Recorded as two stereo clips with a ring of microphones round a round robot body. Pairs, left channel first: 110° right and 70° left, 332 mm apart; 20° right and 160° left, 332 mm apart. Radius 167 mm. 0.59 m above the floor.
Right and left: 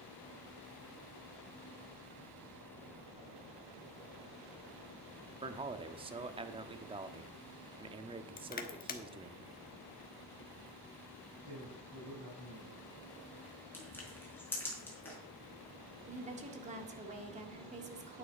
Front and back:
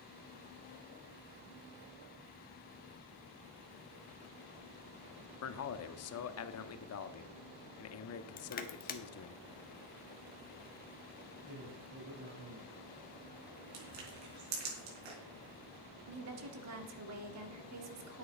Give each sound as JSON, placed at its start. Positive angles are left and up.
{"t": 5.4, "sound": "a man speaking", "azimuth_deg": 0, "distance_m": 0.8}
{"t": 8.4, "sound": "crushing", "azimuth_deg": -65, "distance_m": 1.1}
{"t": 11.4, "sound": "a man speaking", "azimuth_deg": 105, "distance_m": 3.5}
{"t": 13.7, "sound": "crushing", "azimuth_deg": 165, "distance_m": 4.5}
{"t": 16.1, "sound": "a woman speaking", "azimuth_deg": 135, "distance_m": 1.6}